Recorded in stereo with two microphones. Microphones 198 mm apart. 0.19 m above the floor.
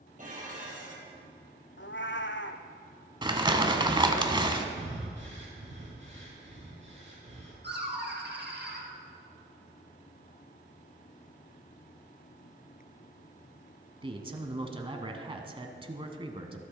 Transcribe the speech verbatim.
Indeed, some of the most elaborate hats had two or three birds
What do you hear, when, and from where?
0.2 s dishes clattering: 40° right (ahead or behind), 3 m
1.8 s a cat meowing: 70° left (ahead or behind), 1.0 m
3.2 s crumpling: 25° right (ahead or behind), 1.2 m
4.8 s breathing: 75° right (ahead or behind), 4.5 m
7.6 s laughter: 60° right (ahead or behind), 3.5 m
14.0 s a man speaking: 25° right (ahead or behind), 1.3 m